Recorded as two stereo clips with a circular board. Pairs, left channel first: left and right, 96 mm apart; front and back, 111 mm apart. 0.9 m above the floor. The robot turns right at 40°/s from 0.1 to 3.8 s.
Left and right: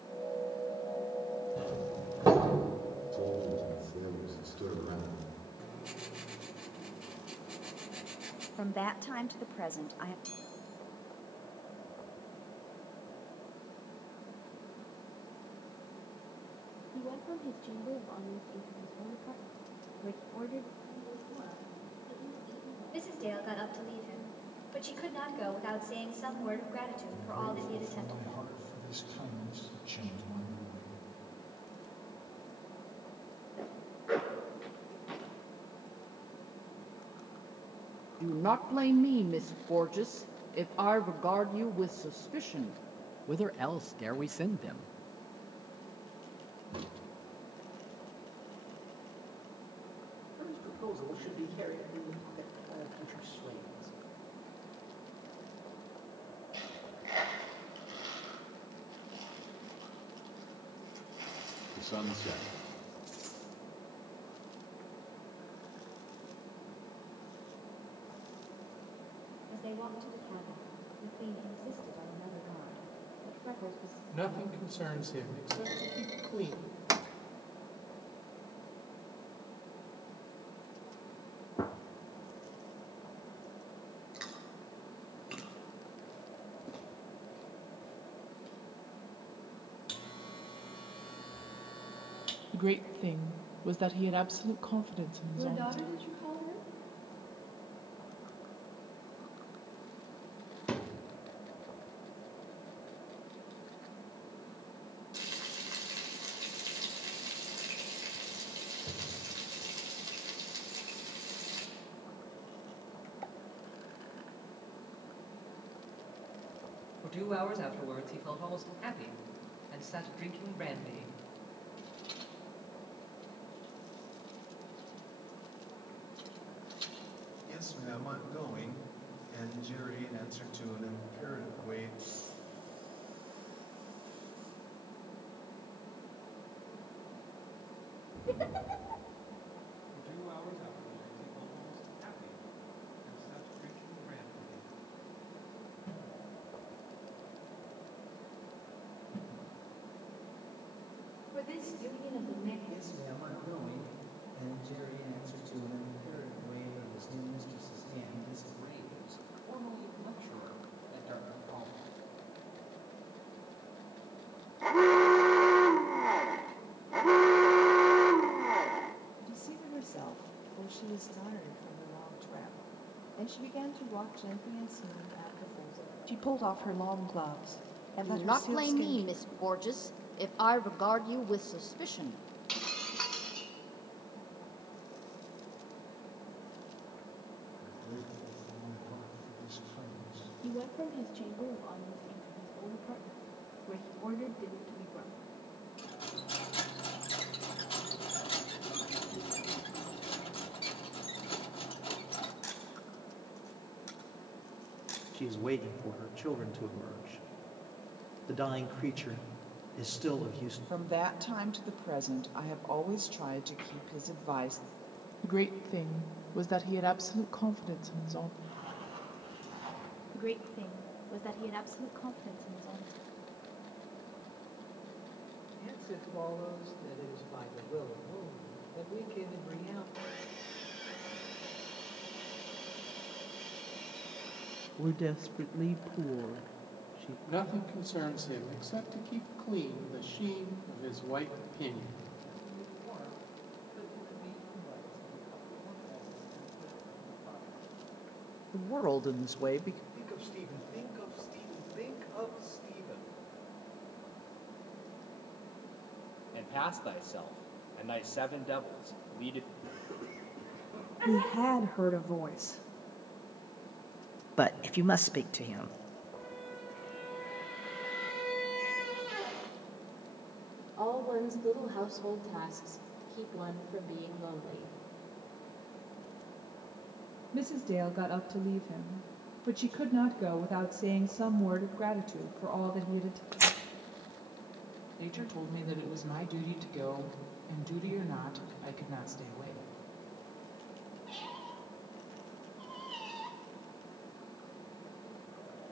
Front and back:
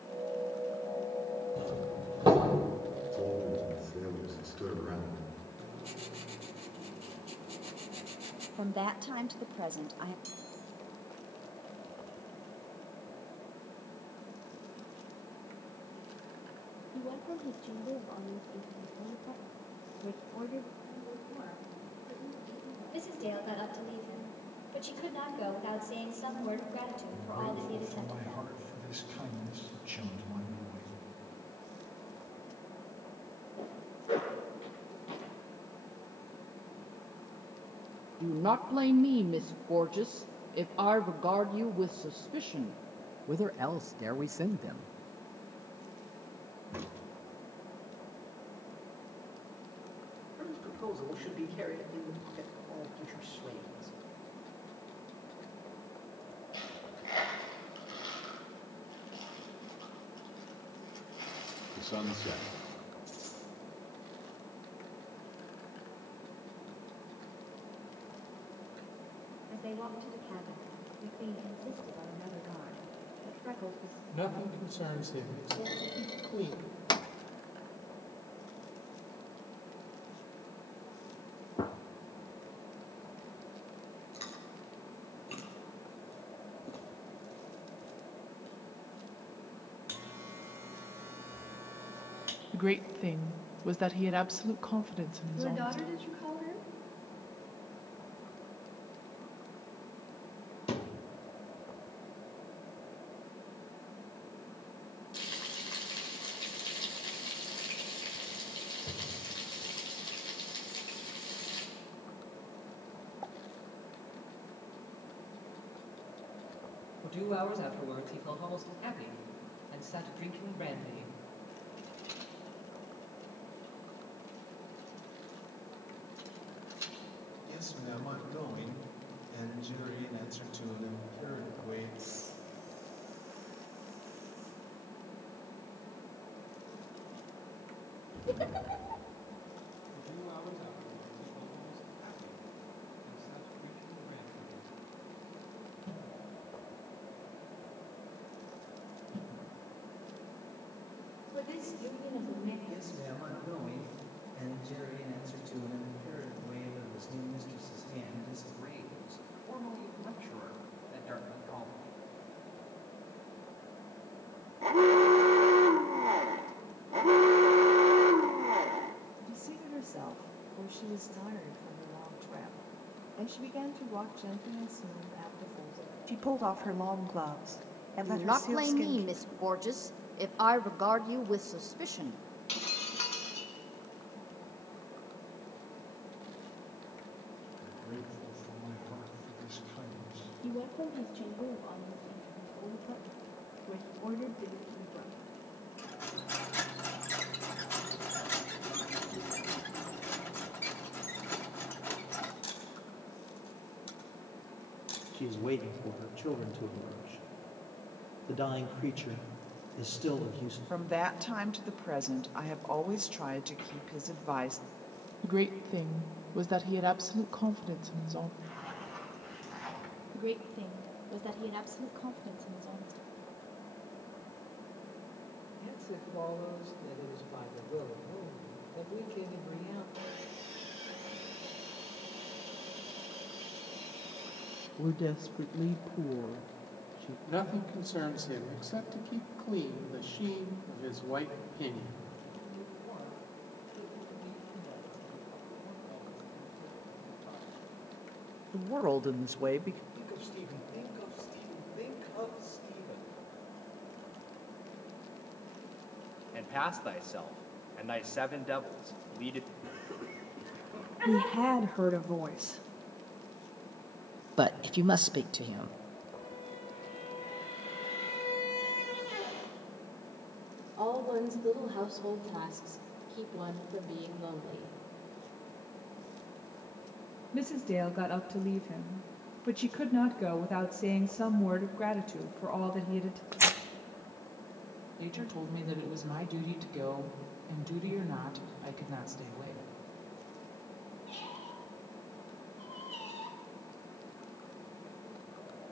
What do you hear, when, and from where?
1.6 s a doorbell: 165° right, 6 m; by 2.5 s 130° right, 6 m
3.1 s a man speaking: 115° right, 9.5 m; by 5.3 s 90° right, 9.5 m
5.6 s writing: 170° right, 2 m
8.6 s a woman speaking: 155° left, 0.8 m
10.2 s a chime: 10° left, 4 m
16.9 s a woman speaking: 25° left, 1.3 m
20.8 s a woman speaking: 50° right, 9.5 m
22.9 s a woman speaking: 10° left, 3.5 m
27.1 s a man speaking: 100° right, 6.5 m
33.6 s a zipper: 5° left, 5 m
38.2 s a woman speaking: 145° right, 0.6 m
43.3 s a man speaking: 175° right, 0.5 m
46.7 s a crack: 115° right, 1.0 m
50.4 s a man speaking: 90° right, 3.5 m
56.5 s a dropped coin: 45° right, 4 m
61.8 s a man speaking: 45° left, 2 m
63.1 s a dropped coin: 5° right, 8.5 m
69.5 s a woman speaking: 105° right, 3.5 m
74.1 s a man speaking: 5° left, 4 m
75.5 s a clunk: 40° right, 0.6 m
81.6 s a gunshot: 45° left, 0.6 m
84.1 s chewing: 10° right, 3 m
89.9 s a buzzer: 115° left, 1.8 m
92.5 s a woman speaking: 100° right, 0.8 m
95.4 s a woman speaking: 90° right, 4.5 m
100.7 s a thud: 15° left, 0.9 m
105.1 s frying: 45° right, 4.5 m
113.2 s a pop: 120° left, 0.6 m
117.0 s a man speaking: straight ahead, 4.5 m
121.8 s a rattle: 115° right, 3.5 m
127.5 s a man speaking: 15° left, 5 m
132.0 s breathing: 115° right, 1.0 m
138.3 s a giggle: 35° left, 1.8 m
139.9 s a man speaking: 15° right, 7 m
145.9 s a whoosh: 155° left, 1.9 m
151.3 s a woman speaking: 20° left, 3.5 m
152.7 s a man speaking: 80° right, 4.5 m
158.5 s a man speaking: 75° right, 5.5 m
164.6 s an alarm: 175° right, 1.1 m
169.3 s a woman speaking: 125° left, 1.3 m
176.1 s a woman speaking: 115° left, 1.1 m
178.1 s a woman speaking: 125° left, 0.7 m
182.5 s breaking glass: 10° left, 4.5 m
187.6 s a man speaking: 80° right, 6 m
190.4 s a woman speaking: 5° left, 2 m
195.8 s cutlery clinking: 70° left, 1.2 m
202.4 s a camera shutter: 25° left, 5 m
205.1 s a man speaking: straight ahead, 1.4 m
210.7 s a woman speaking: 100° right, 1.1 m
213.6 s a cupboard door: straight ahead, 7.5 m
215.2 s a woman speaking: 135° left, 0.8 m
218.4 s a zipper: 85° right, 7 m
220.1 s a woman speaking: 160° left, 1.3 m
225.6 s a man speaking: 15° left, 3.5 m
229.9 s sawing: 170° left, 2 m
234.8 s a woman speaking: 15° right, 0.6 m
237.3 s a man speaking: 50° left, 2.0 m
242.2 s a woman speaking: 10° right, 6.5 m
248.5 s a man speaking: 125° left, 0.5 m
249.9 s a man speaking: 10° right, 3.5 m
256.3 s a man speaking: 80° left, 1.2 m
259.6 s laughter: 115° right, 2.5 m
261.1 s a woman speaking: 110° left, 0.6 m
264.4 s a man speaking: 155° left, 0.5 m
266.1 s a squeak: 10° left, 4.5 m
270.8 s a woman speaking: 140° right, 2.5 m
277.3 s a woman speaking: 75° right, 0.9 m
283.3 s tearing paper: 130° right, 0.7 m
285.0 s a woman speaking: 130° right, 3 m
291.1 s a squeak: 5° left, 4 m